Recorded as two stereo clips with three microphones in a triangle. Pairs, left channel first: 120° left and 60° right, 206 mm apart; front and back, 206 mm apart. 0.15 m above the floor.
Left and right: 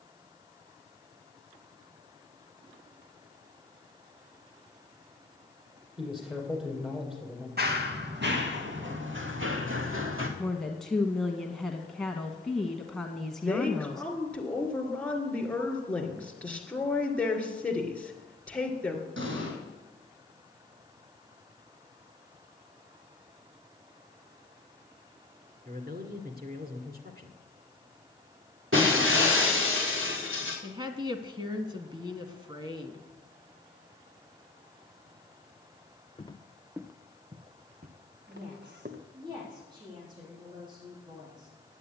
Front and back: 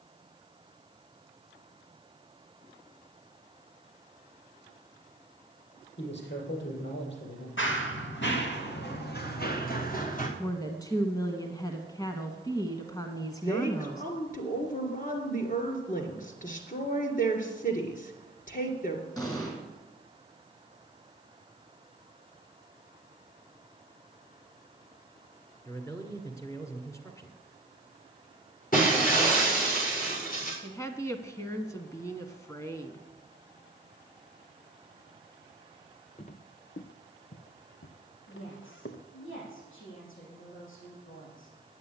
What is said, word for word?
He was careful to acknowledge the event. More than two million head of cattle feed upon these llanos. They come to overrun the earthlings, destroy their cities, take their... Durability of materials and construction. It had the appearance of being afraid. Yes, yes, she answered in a low, sweet voice.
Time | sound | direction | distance
6.0 | a man speaking | 25° left | 5.5 m
7.6 | running footsteps | 20° right | 2.5 m
10.4 | a woman speaking | 35° left | 1.1 m
13.4 | a woman speaking | 35° left | 2.5 m
19.2 | an explosion | 75° right | 3.5 m
25.6 | a man speaking | 70° right | 1.7 m
28.7 | breaking glass | 50° right | 6 m
30.6 | a woman speaking | 50° right | 1.1 m
36.2 | footsteps | 55° left | 0.7 m
38.3 | a woman speaking | 10° left | 7 m